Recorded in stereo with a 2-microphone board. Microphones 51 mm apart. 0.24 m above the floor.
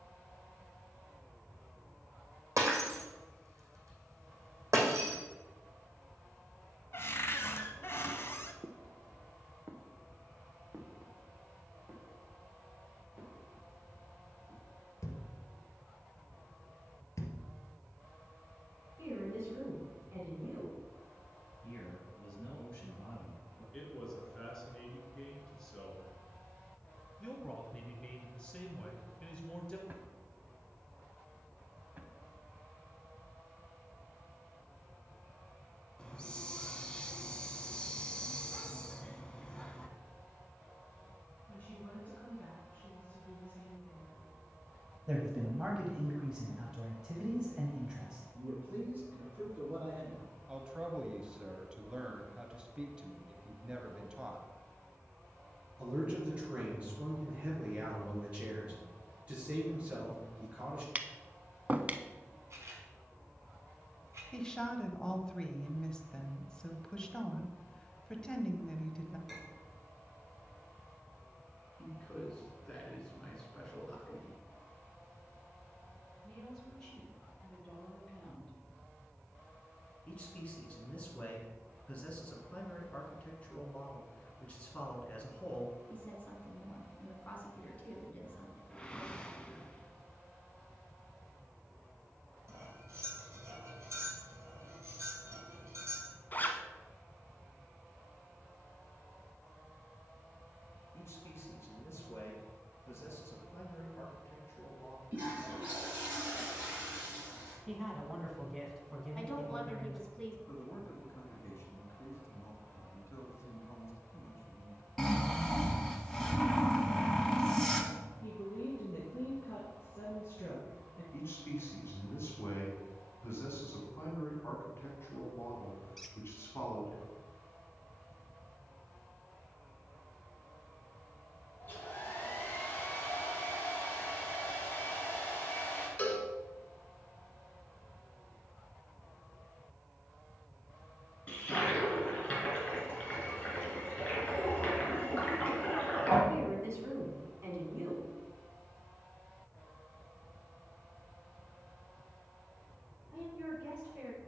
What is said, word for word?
Here in this room, and in you. Here was no ocean bottom. It was a fascinating game to celebrate. Wheel broth may be made in the same way and is more delicate. When she wanted to come back, she wants to do the same thing. There has been a marked increase in outdoor activities and interest. You are pleased and approve of what I enter. I'll trouble you, sir, to learn how to speak to me if you've never been taught. A lurch of the train swung him heavily out among the chairs. To save himself, he caught a sh- He shot at all three and missed them, so pushed on, pretending that he did not. Because that is my special hobby. Needles were cheap, at a dollar a pound. Each species, in this way, possesses a primary architectural model which is followed as a whole. He said something more, and the prosecutor, too, did something. Each species, in this way, possesses a primary architectural model. He had a wonderful gift for giving I don't people wonder he names. was pleased. So the work of the congregation increased and multiplied until it seemed almost too much for him. He believed in the clean-cut, sudden stroke. Each species, in this way, possesses a primary architectural model which is followed. Here in this room, and in you. I am your guest fairy.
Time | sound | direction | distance
2.6 | breaking glass | 65° right (ahead or behind) | 2.5 m
6.9 | a cupboard door | 50° left (ahead or behind) | 0.8 m
8.6 | footsteps | 80° right | 0.9 m
15.0 | a thud | 80° left | 1.3 m
19.0 | a woman speaking | 55° right (ahead or behind) | 2.5 m
21.6 | a man speaking | 25° left (ahead or behind) | 4.5 m
23.7 | a man speaking | 10° left (ahead or behind) | 3 m
27.2 | a man speaking | 20° left (ahead or behind) | 1.0 m
29.9 | a drawer | 35° right (ahead or behind) | 1.0 m
36.0 | a hiss | 20° left (ahead or behind) | 0.9 m
41.5 | a woman speaking | 30° left (ahead or behind) | 2 m
45.1 | a man speaking | 15° right (ahead or behind) | 1.4 m
48.3 | a man speaking | 35° right (ahead or behind) | 4.5 m
50.5 | a man speaking | 15° right (ahead or behind) | 1.0 m
55.8 | a man speaking | 20° right (ahead or behind) | 4 m
61.0 | tapping | 30° right (ahead or behind) | 0.6 m
62.5 | a camera shutter | 60° right (ahead or behind) | 2.5 m
64.3 | a woman speaking | 15° left (ahead or behind) | 1.0 m
69.3 | a clink | centre (ahead or behind) | 2 m
71.8 | a man speaking | 15° left (ahead or behind) | 3 m
76.2 | a woman speaking | 15° left (ahead or behind) | 4.5 m
80.1 | a man speaking | 25° left (ahead or behind) | 2.5 m
85.9 | a woman speaking | 30° left (ahead or behind) | 2.5 m
88.7 | a whoosh | 15° left (ahead or behind) | 0.9 m
92.5 | cutlery clinking | 60° right (ahead or behind) | 3.5 m
96.3 | a zipper | 35° left (ahead or behind) | 0.8 m
100.9 | a man speaking | 50° left (ahead or behind) | 3.5 m
105.1 | a toilet flushing | 30° right (ahead or behind) | 4.5 m
107.7 | a man speaking | centre (ahead or behind) | 2 m
109.2 | a woman speaking | 15° left (ahead or behind) | 2 m
110.5 | a man speaking | 60° left (ahead or behind) | 2 m
115.0 | snoring | 10° left (ahead or behind) | 1.4 m
118.2 | a woman speaking | 50° left (ahead or behind) | 2.5 m
121.1 | a man speaking | 50° left (ahead or behind) | 2.5 m
126.0 | a squeak | 5° left (ahead or behind) | 0.9 m
131.6 | a hair dryer | 35° left (ahead or behind) | 2.5 m
136.0 | a cowbell | 35° left (ahead or behind) | 1.3 m
141.3 | a toilet flushing | 25° left (ahead or behind) | 2.5 m
146.3 | a woman speaking | 50° right (ahead or behind) | 2 m
153.1 | a woman speaking | 20° right (ahead or behind) | 4.5 m